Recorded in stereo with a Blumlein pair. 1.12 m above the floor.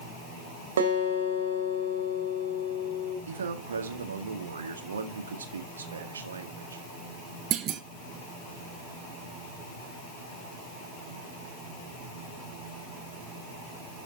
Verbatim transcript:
He found President of the Warriors one who could speak the Spanish language.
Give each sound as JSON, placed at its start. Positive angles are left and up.
{"t": 0.8, "sound": "a guitar", "azimuth_deg": -65, "distance_m": 3.0}
{"t": 3.3, "sound": "a man speaking", "azimuth_deg": -70, "distance_m": 1.9}
{"t": 7.5, "sound": "a clunk", "azimuth_deg": -30, "distance_m": 1.0}